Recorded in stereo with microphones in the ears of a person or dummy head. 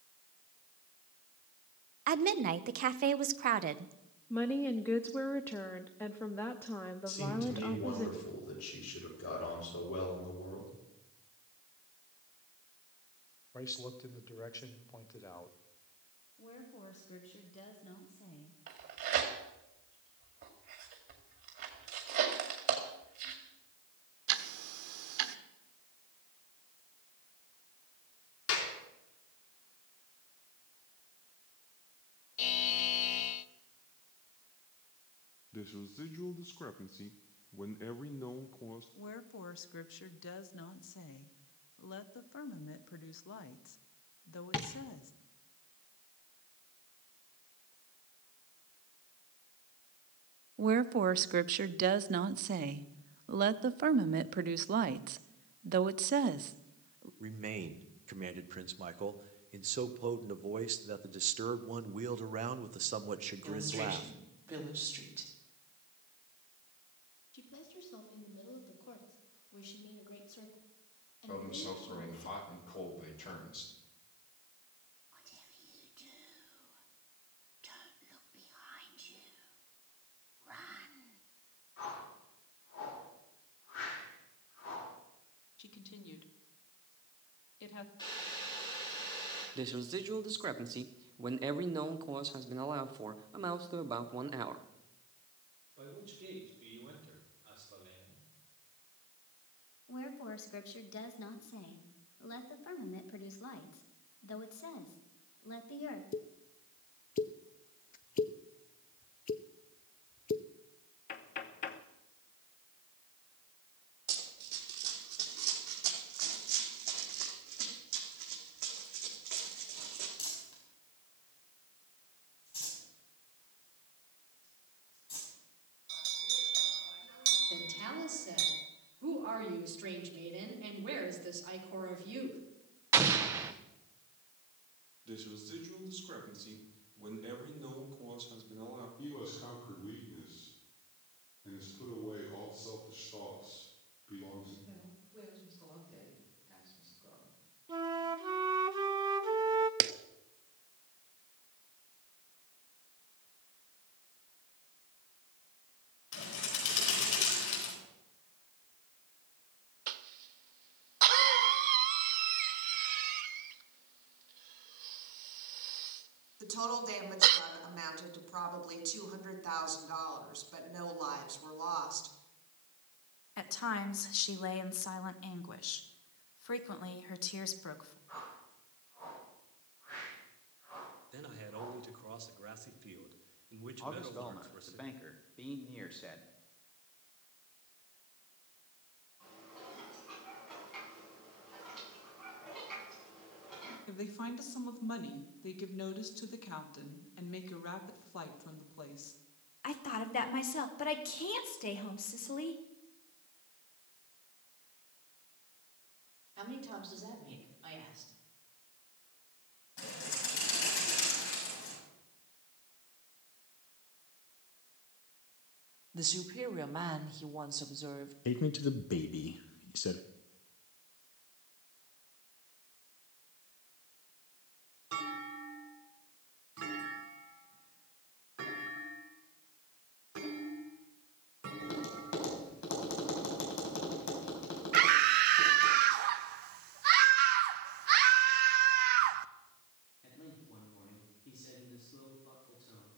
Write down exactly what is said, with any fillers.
At midnight, the cafe was crowded. Money and goods were returned, and from that time the Seemed to violent me opposition. wonderful that she should have got on so well in the world. Christ looked in the direction pointed out. Wherefore Scripture does not say, This residual discrepancy when every known cause. Wherefore Scripture does not say, let the firmament produce lights, though it says, Wherefore Scripture does not say, let the firmament produce lights, though it says, Remain, commanded Prince Michael, in so potent a voice that the disturbed one wheeled around with a somewhat chagrined laugh. Village Street. She placed herself in the middle of the courts, where she made a great circle. And Felt themselves growing hot and cold by turns. Whatever you do, don't look behind you. Run. She continued. It hath This residual discrepancy, when every known cause has been allowed for, amounts to about one hour. By which gate do you enter? Asked the layman. Wherefore Scripture does not say, let the firmament produce lights, though it says, let the earth. Then Talus said, Who are you, strange maiden, and where is this ichor of youth? This residual discrepancy, when every known cause has been allowed. He who has conquered weakness and has put away all selfish thoughts belongs to him. Where is Mister Longday? That's Mister Garland. The total damage done amounted to probably two hundred thousand dollars, but no lives were lost. At times, she lay in silent anguish. Frequently, her tears broke forth. Then I had only to cross a grassy field, in which August Velma, the banker, being near, said, If they find a sum of money, they give notice to the captain and make a rapid flight from the place. I thought of that myself, but I can't stay home, Cicely. How many times does that make? I asked. The superior man, he once observed, Take me to the baby, he said. At length one morning, he said in a slow, thoughtful tone,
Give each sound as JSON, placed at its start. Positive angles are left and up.
{"t": 2.1, "sound": "a woman speaking", "side_deg": -45, "distance_m": 0.8}
{"t": 4.3, "sound": "a woman speaking", "side_deg": 10, "distance_m": 0.8}
{"t": 7.1, "sound": "a man speaking", "side_deg": 80, "distance_m": 6.0}
{"t": 13.5, "sound": "a man speaking", "side_deg": 20, "distance_m": 1.2}
{"t": 16.4, "sound": "a woman speaking", "side_deg": 35, "distance_m": 1.7}
{"t": 18.7, "sound": "tearing paper", "side_deg": -40, "distance_m": 2.0}
{"t": 24.3, "sound": "ticking", "side_deg": -75, "distance_m": 1.3}
{"t": 28.5, "sound": "a clap", "side_deg": 65, "distance_m": 3.5}
{"t": 32.4, "sound": "a buzzer", "side_deg": 40, "distance_m": 0.5}
{"t": 35.5, "sound": "a man speaking", "side_deg": 15, "distance_m": 0.5}
{"t": 39.0, "sound": "a woman speaking", "side_deg": 65, "distance_m": 1.0}
{"t": 44.5, "sound": "tapping", "side_deg": 20, "distance_m": 0.8}
{"t": 50.6, "sound": "a woman speaking", "side_deg": -45, "distance_m": 0.7}
{"t": 57.2, "sound": "a man speaking", "side_deg": -40, "distance_m": 1.1}
{"t": 63.4, "sound": "a woman speaking", "side_deg": -15, "distance_m": 4.5}
{"t": 67.3, "sound": "a woman speaking", "side_deg": 85, "distance_m": 4.0}
{"t": 71.3, "sound": "a man speaking", "side_deg": 45, "distance_m": 7.5}
{"t": 75.1, "sound": "whispering", "side_deg": 0, "distance_m": 0.7}
{"t": 81.8, "sound": "a whoosh", "side_deg": 65, "distance_m": 3.5}
{"t": 85.6, "sound": "a woman speaking", "side_deg": 65, "distance_m": 1.5}
{"t": 88.0, "sound": "boiling", "side_deg": 25, "distance_m": 4.5}
{"t": 89.5, "sound": "a man speaking", "side_deg": -20, "distance_m": 0.9}
{"t": 95.8, "sound": "a man speaking", "side_deg": -35, "distance_m": 7.0}
{"t": 99.9, "sound": "a woman speaking", "side_deg": 75, "distance_m": 2.0}
{"t": 106.1, "sound": "a pop", "side_deg": 40, "distance_m": 0.5}
{"t": 111.1, "sound": "knocking", "side_deg": 35, "distance_m": 0.8}
{"t": 114.1, "sound": "running footsteps", "side_deg": -50, "distance_m": 3.0}
{"t": 120.2, "sound": "crumpling", "side_deg": 25, "distance_m": 4.5}
{"t": 125.9, "sound": "a bell", "side_deg": -75, "distance_m": 3.5}
{"t": 127.5, "sound": "a woman speaking", "side_deg": -60, "distance_m": 4.5}
{"t": 132.9, "sound": "an explosion", "side_deg": -10, "distance_m": 0.9}
{"t": 135.1, "sound": "a man speaking", "side_deg": -30, "distance_m": 4.5}
{"t": 139.0, "sound": "a man speaking", "side_deg": 25, "distance_m": 4.5}
{"t": 144.7, "sound": "a man speaking", "side_deg": 5, "distance_m": 9.0}
{"t": 147.7, "sound": "a flute", "side_deg": -20, "distance_m": 0.7}
{"t": 149.8, "sound": "a clap", "side_deg": -50, "distance_m": 0.7}
{"t": 156.1, "sound": "a bird", "side_deg": 70, "distance_m": 4.5}
{"t": 159.9, "sound": "a cough", "side_deg": -45, "distance_m": 0.9}
{"t": 166.4, "sound": "a woman speaking", "side_deg": -80, "distance_m": 4.0}
{"t": 173.4, "sound": "a woman speaking", "side_deg": 75, "distance_m": 1.3}
{"t": 178.1, "sound": "a whoosh", "side_deg": 10, "distance_m": 7.5}
{"t": 181.1, "sound": "a man speaking", "side_deg": -60, "distance_m": 1.7}
{"t": 183.8, "sound": "a man speaking", "side_deg": 5, "distance_m": 1.5}
{"t": 189.2, "sound": "dishes clattering", "side_deg": 0, "distance_m": 10.0}
{"t": 193.9, "sound": "a woman speaking", "side_deg": 80, "distance_m": 2.0}
{"t": 199.6, "sound": "a woman speaking", "side_deg": 45, "distance_m": 1.6}
{"t": 206.4, "sound": "a woman speaking", "side_deg": -35, "distance_m": 6.0}
{"t": 209.8, "sound": "a bird", "side_deg": 70, "distance_m": 8.5}
{"t": 215.9, "sound": "a woman speaking", "side_deg": -20, "distance_m": 1.4}
{"t": 218.2, "sound": "a man speaking", "side_deg": 75, "distance_m": 0.6}
{"t": 224.9, "sound": "a clunk", "side_deg": -75, "distance_m": 5.5}
{"t": 231.6, "sound": "tapping", "side_deg": 60, "distance_m": 4.0}
{"t": 234.7, "sound": "a scream", "side_deg": -50, "distance_m": 0.6}
{"t": 240.0, "sound": "a man speaking", "side_deg": 50, "distance_m": 4.0}